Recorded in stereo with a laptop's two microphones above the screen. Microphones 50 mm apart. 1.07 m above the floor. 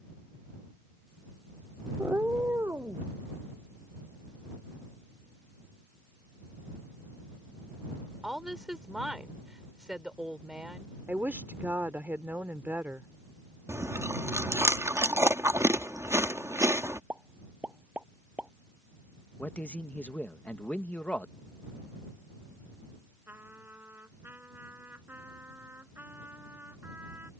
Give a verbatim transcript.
All this is mine, said the old man. I wish to God I had known him better. What is in his will, and when he wrote?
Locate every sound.
2.0 s a cat meowing: 50° right (ahead or behind); by 3.1 s 65° right (ahead or behind)
8.2 s a woman speaking: 20° right (ahead or behind)
11.1 s a woman speaking: 40° right (ahead or behind)
13.7 s chewing: 75° right (ahead or behind)
17.1 s a pop: 25° right (ahead or behind)
19.4 s a man speaking: 30° left (ahead or behind)
23.3 s a trumpet: 40° right (ahead or behind)